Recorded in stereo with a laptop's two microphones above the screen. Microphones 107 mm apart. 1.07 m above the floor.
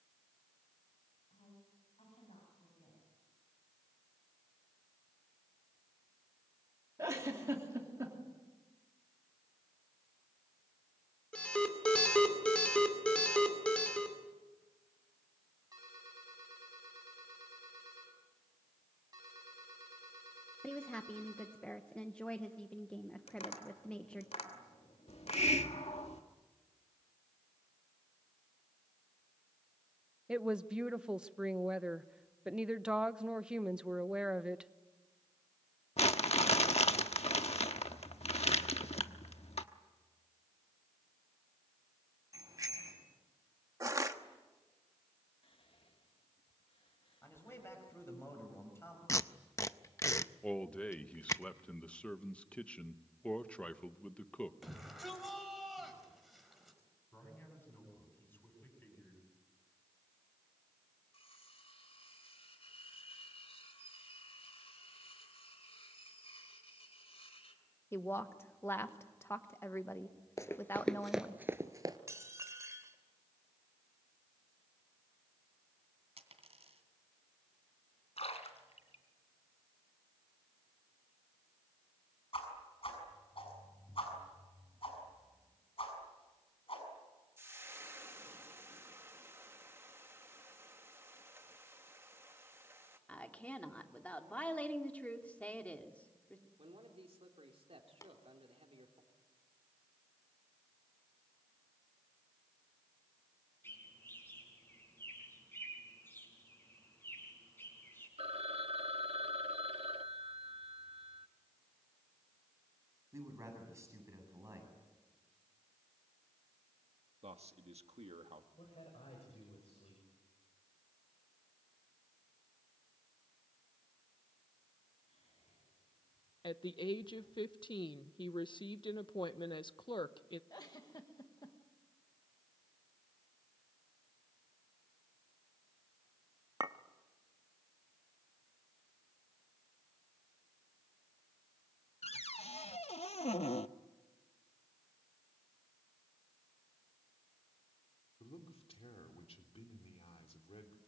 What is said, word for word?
But he was happy and in good spirits and enjoyed his evening game of cribbage with Major. It was beautiful spring weather, but neither dogs nor humans were aware of it. On his way back through the motorhome, Tom... All day he slept in the servant's kitchen or trifled with the cook. Come on! Drawing out his notebook, he swiftly figured... He walked, laughed, talked to everybody, without knowing when. I cannot, without violating the truth, say it is. When one of these slippery steps shook under the heavier force. We would rather be stupid and polite. Thus, it is clear how... What had I to do with sleep? At the age of fifteen, he received an appointment as clerk at... The look of terror which had been in the eyes of Red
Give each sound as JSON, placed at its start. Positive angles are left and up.
{"t": 1.3, "sound": "a woman speaking", "side_deg": 85, "distance_m": 8.5}
{"t": 7.0, "sound": "a giggle", "side_deg": -30, "distance_m": 2.5}
{"t": 11.3, "sound": "an alarm", "side_deg": 10, "distance_m": 2.5}
{"t": 15.7, "sound": "a ringtone", "side_deg": -35, "distance_m": 7.0}
{"t": 20.6, "sound": "a woman speaking", "side_deg": 10, "distance_m": 1.0}
{"t": 23.3, "sound": "tapping", "side_deg": 85, "distance_m": 3.0}
{"t": 25.1, "sound": "a hiss", "side_deg": 75, "distance_m": 1.7}
{"t": 30.3, "sound": "a woman speaking", "side_deg": -10, "distance_m": 0.6}
{"t": 36.0, "sound": "crumpling", "side_deg": 75, "distance_m": 1.1}
{"t": 42.3, "sound": "a bicycle bell", "side_deg": -30, "distance_m": 6.0}
{"t": 43.8, "sound": "crushing", "side_deg": -30, "distance_m": 1.5}
{"t": 45.4, "sound": "whispering", "side_deg": 55, "distance_m": 1.1}
{"t": 47.2, "sound": "a man speaking", "side_deg": 25, "distance_m": 5.5}
{"t": 49.1, "sound": "tape being pulled", "side_deg": 30, "distance_m": 0.5}
{"t": 50.4, "sound": "a man speaking", "side_deg": 10, "distance_m": 0.8}
{"t": 54.6, "sound": "a shout", "side_deg": 0, "distance_m": 5.0}
{"t": 57.1, "sound": "a man speaking", "side_deg": 20, "distance_m": 6.5}
{"t": 61.1, "sound": "cutlery clinking", "side_deg": 65, "distance_m": 3.0}
{"t": 67.9, "sound": "a woman speaking", "side_deg": 25, "distance_m": 1.2}
{"t": 70.4, "sound": "running footsteps", "side_deg": 30, "distance_m": 1.1}
{"t": 72.1, "sound": "dishes clattering", "side_deg": -25, "distance_m": 3.0}
{"t": 76.2, "sound": "a dropped coin", "side_deg": -70, "distance_m": 2.5}
{"t": 78.2, "sound": "a splash", "side_deg": 70, "distance_m": 2.5}
{"t": 82.3, "sound": "a whoosh", "side_deg": 60, "distance_m": 6.5}
{"t": 87.4, "sound": "frying", "side_deg": -25, "distance_m": 2.0}
{"t": 93.1, "sound": "a woman speaking", "side_deg": 15, "distance_m": 2.0}
{"t": 96.6, "sound": "a man speaking", "side_deg": -65, "distance_m": 3.0}
{"t": 98.0, "sound": "tapping", "side_deg": 30, "distance_m": 3.5}
{"t": 103.6, "sound": "a bird", "side_deg": 20, "distance_m": 5.5}
{"t": 108.2, "sound": "a phone ringing", "side_deg": -65, "distance_m": 0.9}
{"t": 113.1, "sound": "a man speaking", "side_deg": -25, "distance_m": 8.5}
{"t": 117.2, "sound": "a man speaking", "side_deg": -75, "distance_m": 1.5}
{"t": 118.6, "sound": "a man speaking", "side_deg": 75, "distance_m": 6.0}
{"t": 125.1, "sound": "whispering", "side_deg": 80, "distance_m": 7.5}
{"t": 126.4, "sound": "a woman speaking", "side_deg": 45, "distance_m": 0.7}
{"t": 130.5, "sound": "a giggle", "side_deg": 40, "distance_m": 1.4}
{"t": 136.6, "sound": "a clink", "side_deg": -35, "distance_m": 0.6}
{"t": 142.0, "sound": "a cupboard door", "side_deg": 75, "distance_m": 0.6}
{"t": 148.2, "sound": "a man speaking", "side_deg": 65, "distance_m": 3.0}